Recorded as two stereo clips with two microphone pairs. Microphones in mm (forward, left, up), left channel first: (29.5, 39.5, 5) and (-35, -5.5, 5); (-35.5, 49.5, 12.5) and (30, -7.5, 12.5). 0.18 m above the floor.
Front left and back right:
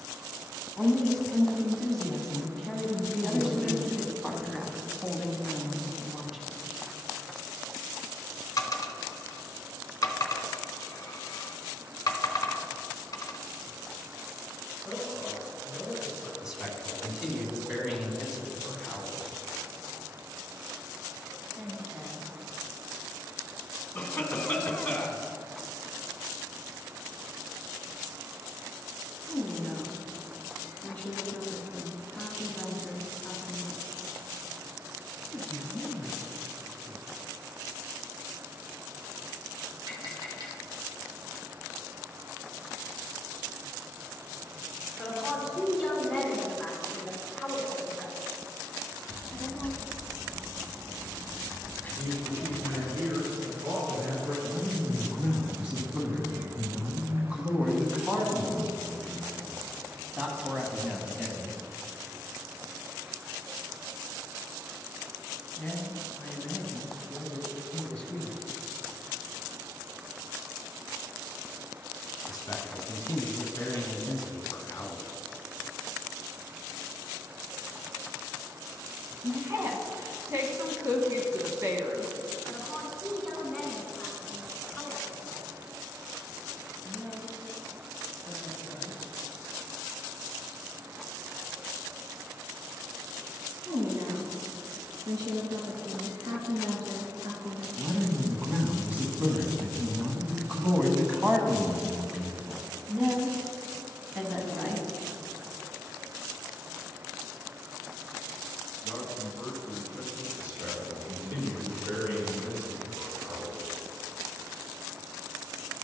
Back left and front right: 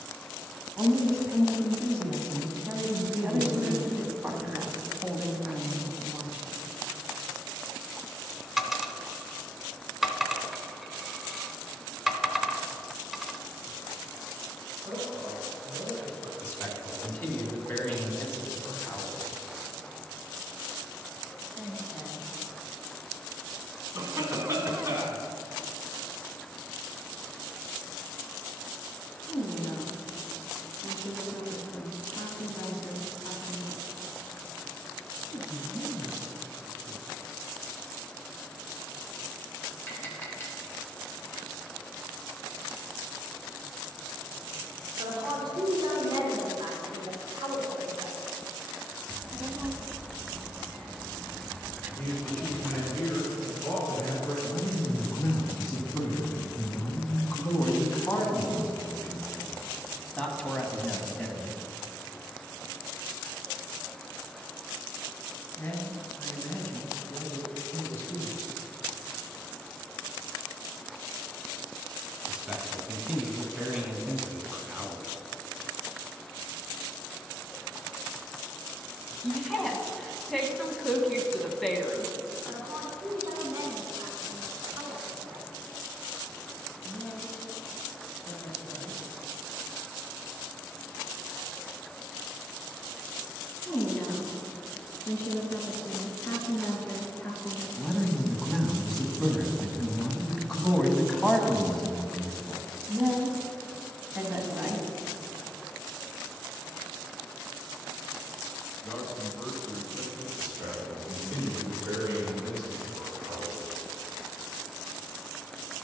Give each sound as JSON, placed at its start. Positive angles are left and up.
{"t": 0.8, "sound": "a woman speaking", "azimuth_deg": -40, "distance_m": 1.5}
{"t": 3.2, "sound": "a woman speaking", "azimuth_deg": -70, "distance_m": 1.0}
{"t": 8.6, "sound": "a dropped coin", "azimuth_deg": 50, "distance_m": 0.8}
{"t": 14.8, "sound": "a man speaking", "azimuth_deg": -50, "distance_m": 2.5}
{"t": 16.4, "sound": "a man speaking", "azimuth_deg": 145, "distance_m": 1.6}
{"t": 21.6, "sound": "a woman speaking", "azimuth_deg": -110, "distance_m": 1.1}
{"t": 23.9, "sound": "a cough", "azimuth_deg": -20, "distance_m": 1.2}
{"t": 29.3, "sound": "a woman speaking", "azimuth_deg": 100, "distance_m": 1.8}
{"t": 35.3, "sound": "a man speaking", "azimuth_deg": 5, "distance_m": 1.7}
{"t": 39.9, "sound": "tapping", "azimuth_deg": -160, "distance_m": 1.4}
{"t": 45.0, "sound": "a woman speaking", "azimuth_deg": -65, "distance_m": 3.0}
{"t": 49.1, "sound": "a child speaking", "azimuth_deg": 10, "distance_m": 0.6}
{"t": 52.0, "sound": "a man speaking", "azimuth_deg": -150, "distance_m": 1.9}
{"t": 54.4, "sound": "a man speaking", "azimuth_deg": 155, "distance_m": 1.5}
{"t": 60.2, "sound": "a man speaking", "azimuth_deg": 175, "distance_m": 1.1}
{"t": 65.6, "sound": "a man speaking", "azimuth_deg": 100, "distance_m": 1.6}
{"t": 72.3, "sound": "a man speaking", "azimuth_deg": 35, "distance_m": 1.3}
{"t": 79.2, "sound": "a woman speaking", "azimuth_deg": -145, "distance_m": 1.1}
{"t": 82.5, "sound": "a woman speaking", "azimuth_deg": -55, "distance_m": 2.0}
{"t": 86.8, "sound": "a woman speaking", "azimuth_deg": 110, "distance_m": 1.9}
{"t": 93.6, "sound": "a woman speaking", "azimuth_deg": -160, "distance_m": 2.5}
{"t": 97.8, "sound": "a man speaking", "azimuth_deg": -150, "distance_m": 1.0}
{"t": 102.9, "sound": "a woman speaking", "azimuth_deg": -95, "distance_m": 1.4}
{"t": 108.8, "sound": "a man speaking", "azimuth_deg": 85, "distance_m": 1.4}
{"t": 110.4, "sound": "a man speaking", "azimuth_deg": -105, "distance_m": 3.5}